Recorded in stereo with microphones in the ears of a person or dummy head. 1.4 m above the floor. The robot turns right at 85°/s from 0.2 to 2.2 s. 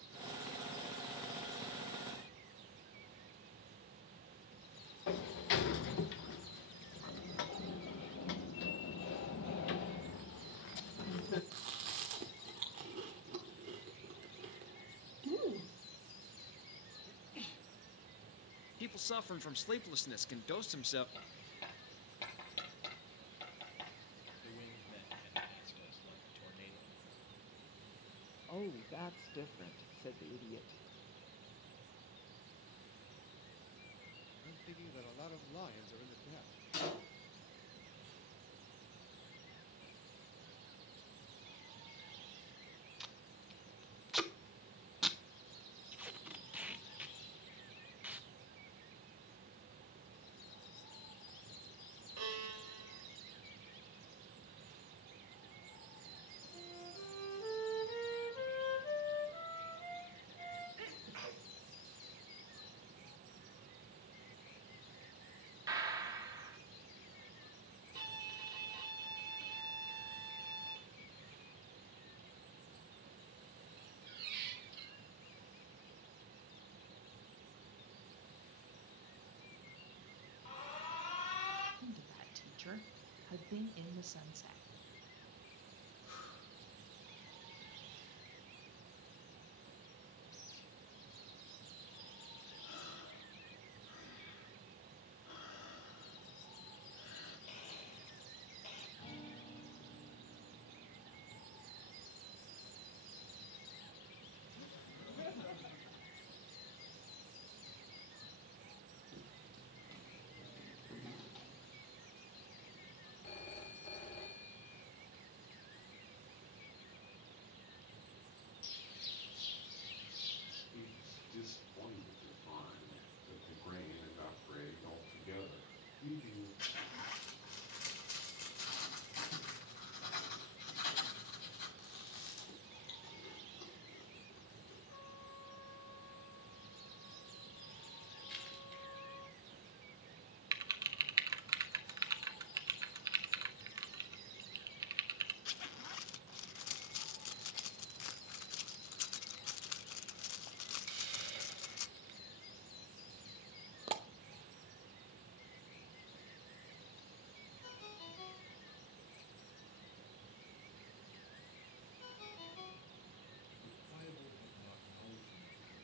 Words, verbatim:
People suffering from sleeplessness can dose themselves. The winged men headed past us like a tornado. Oh, that's different, said the idiot. I'm thinking that a lot of lions are in the patch. Had been in the sunset. Disappointed to find that the grain evaporated altogether, leaving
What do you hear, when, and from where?
5.1 s a sliding door: 60° left (ahead or behind), 0.8 m
11.5 s chewing: 30° right (ahead or behind), 1.1 m
17.1 s a sneeze: 5° left (ahead or behind), 1.3 m
18.8 s a man speaking: 55° left (ahead or behind), 0.5 m
21.1 s writing: 20° left (ahead or behind), 7 m
24.4 s a man speaking: 40° left (ahead or behind), 2.5 m
28.5 s a woman speaking: 20° left (ahead or behind), 0.7 m
34.4 s a man speaking: 35° left (ahead or behind), 0.7 m
36.7 s a door slam: 50° left (ahead or behind), 7 m
43.0 s tape being pulled: centre (ahead or behind), 0.9 m
45.9 s tape being pulled: 5° right (ahead or behind), 0.5 m
52.2 s a violin: 80° right, 1.8 m
56.5 s a flute: 20° left (ahead or behind), 6.5 m
60.8 s a sneeze: 75° right (ahead or behind), 1.1 m
65.7 s a gunshot: 20° right (ahead or behind), 1.7 m
67.9 s a violin: 20° right (ahead or behind), 3 m
73.8 s a squeak: 50° right (ahead or behind), 0.9 m
80.5 s an alarm: 35° left (ahead or behind), 4 m
81.8 s a woman speaking: 80° right, 1.3 m
86.1 s breathing: 70° left (ahead or behind), 3 m
90.3 s a bird: 15° left (ahead or behind), 2 m
92.6 s a gasp: 75° left (ahead or behind), 3.5 m
97.5 s a blender: 35° left (ahead or behind), 1.4 m
99.0 s a guitar: 30° left (ahead or behind), 1.9 m
104.6 s laughter: 85° left, 1.1 m
109.1 s footsteps: 30° right (ahead or behind), 1.7 m; by 111.9 s 5° left (ahead or behind), 3 m
113.2 s a phone ringing: 35° left (ahead or behind), 1.8 m
118.6 s a bird: 50° left (ahead or behind), 1.7 m
120.7 s a man speaking: 40° left (ahead or behind), 3.5 m
126.6 s a zipper: 45° left (ahead or behind), 3.5 m
128.6 s writing: 50° left (ahead or behind), 8.5 m
131.8 s chewing: 55° left (ahead or behind), 3.5 m
134.9 s a trumpet: 80° left, 4.5 m
138.3 s crushing: centre (ahead or behind), 5 m
140.5 s typing on a keyboard: 15° right (ahead or behind), 0.7 m
145.4 s a zipper: 85° left, 0.6 m
150.9 s a hiss: 45° right (ahead or behind), 0.6 m
153.9 s a pop: 25° right (ahead or behind), 0.7 m
157.6 s a ringtone: 40° left (ahead or behind), 0.9 m
163.6 s a man speaking: 60° left (ahead or behind), 3 m